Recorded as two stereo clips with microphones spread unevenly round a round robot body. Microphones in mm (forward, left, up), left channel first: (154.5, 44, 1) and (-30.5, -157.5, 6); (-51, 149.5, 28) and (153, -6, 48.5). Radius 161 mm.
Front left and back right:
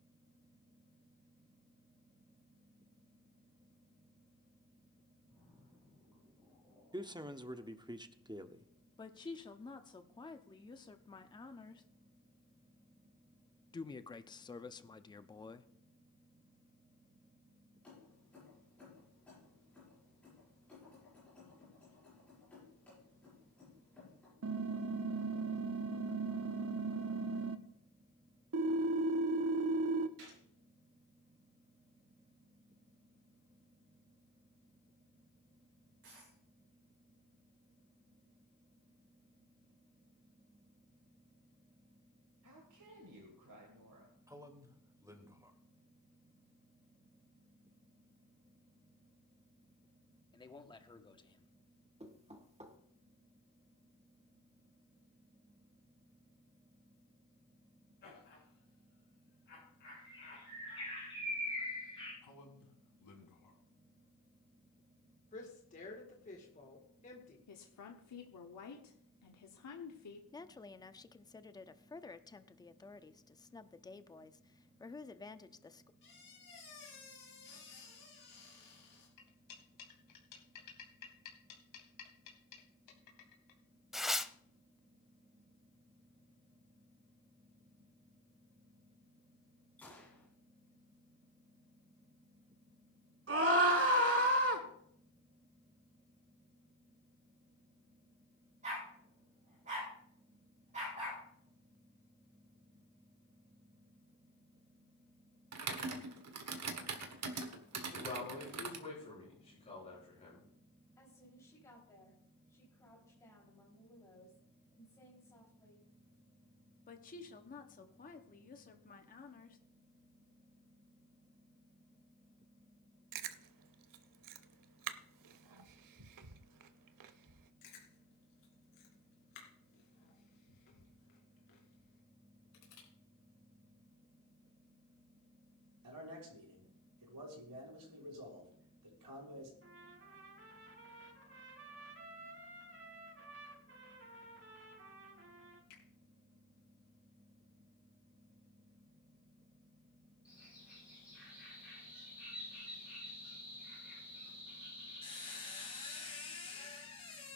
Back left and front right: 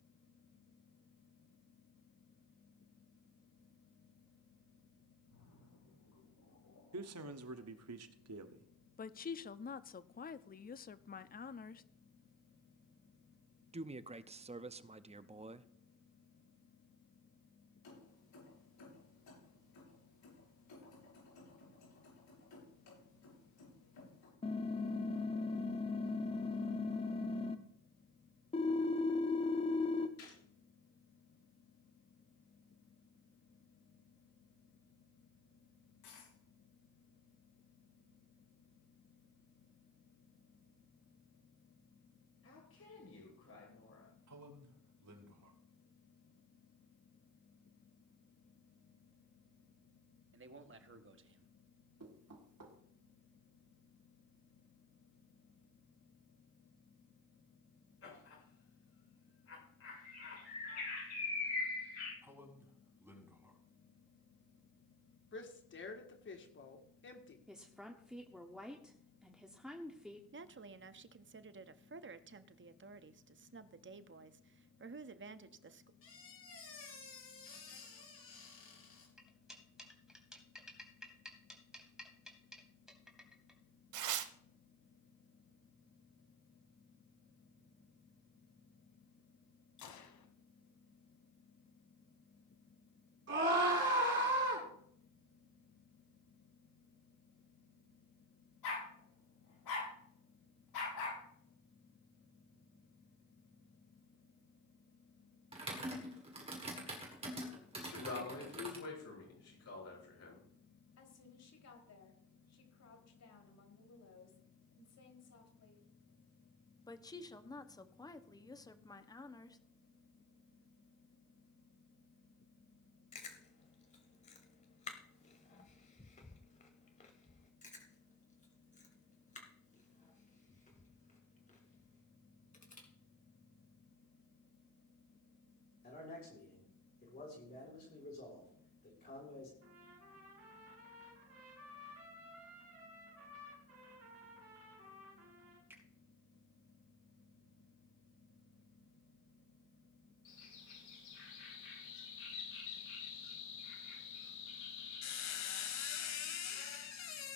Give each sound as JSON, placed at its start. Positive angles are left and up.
{"t": 5.3, "sound": "a splash", "azimuth_deg": 140, "distance_m": 9.0}
{"t": 6.9, "sound": "a man speaking", "azimuth_deg": -60, "distance_m": 1.0}
{"t": 9.0, "sound": "a woman speaking", "azimuth_deg": 115, "distance_m": 0.7}
{"t": 13.7, "sound": "a man speaking", "azimuth_deg": 0, "distance_m": 0.6}
{"t": 17.8, "sound": "keys jangling", "azimuth_deg": 135, "distance_m": 7.5}
{"t": 24.4, "sound": "typing on a keyboard", "azimuth_deg": -155, "distance_m": 0.8}
{"t": 30.2, "sound": "a gunshot", "azimuth_deg": -170, "distance_m": 6.0}
{"t": 36.0, "sound": "a dropped coin", "azimuth_deg": 170, "distance_m": 6.5}
{"t": 42.4, "sound": "a woman speaking", "azimuth_deg": -170, "distance_m": 2.5}
{"t": 44.3, "sound": "a man speaking", "azimuth_deg": -55, "distance_m": 3.0}
{"t": 50.3, "sound": "a man speaking", "azimuth_deg": -20, "distance_m": 1.4}
{"t": 52.0, "sound": "knocking", "azimuth_deg": -65, "distance_m": 1.9}
{"t": 58.0, "sound": "laughter", "azimuth_deg": 110, "distance_m": 7.5}
{"t": 59.8, "sound": "a bird", "azimuth_deg": 120, "distance_m": 8.0}
{"t": 62.2, "sound": "a man speaking", "azimuth_deg": 45, "distance_m": 4.5}
{"t": 65.3, "sound": "a woman speaking", "azimuth_deg": 110, "distance_m": 2.0}
{"t": 67.5, "sound": "a woman speaking", "azimuth_deg": 55, "distance_m": 1.2}
{"t": 70.3, "sound": "a woman speaking", "azimuth_deg": -20, "distance_m": 0.8}
{"t": 76.0, "sound": "a squeak", "azimuth_deg": 110, "distance_m": 5.0}
{"t": 79.2, "sound": "cutlery clinking", "azimuth_deg": 50, "distance_m": 3.0}
{"t": 83.9, "sound": "tearing paper", "azimuth_deg": -45, "distance_m": 0.9}
{"t": 89.8, "sound": "a gunshot", "azimuth_deg": 135, "distance_m": 1.9}
{"t": 93.3, "sound": "a scream", "azimuth_deg": -95, "distance_m": 5.5}
{"t": 98.6, "sound": "a dog barking", "azimuth_deg": 160, "distance_m": 7.0}
{"t": 105.5, "sound": "typing on a keyboard", "azimuth_deg": -110, "distance_m": 1.7}
{"t": 107.8, "sound": "a man speaking", "azimuth_deg": 120, "distance_m": 9.0}
{"t": 111.0, "sound": "a woman speaking", "azimuth_deg": 130, "distance_m": 4.0}
{"t": 116.9, "sound": "a woman speaking", "azimuth_deg": 85, "distance_m": 1.1}
{"t": 123.1, "sound": "chewing", "azimuth_deg": -145, "distance_m": 0.7}
{"t": 127.6, "sound": "chewing", "azimuth_deg": 80, "distance_m": 3.5}
{"t": 132.5, "sound": "crushing", "azimuth_deg": 80, "distance_m": 4.0}
{"t": 135.8, "sound": "a man speaking", "azimuth_deg": -155, "distance_m": 5.5}
{"t": 139.6, "sound": "a trumpet", "azimuth_deg": -90, "distance_m": 4.5}
{"t": 145.7, "sound": "a finger snap", "azimuth_deg": 45, "distance_m": 5.0}
{"t": 150.2, "sound": "a bird", "azimuth_deg": 140, "distance_m": 7.5}
{"t": 155.0, "sound": "a squeak", "azimuth_deg": 120, "distance_m": 1.6}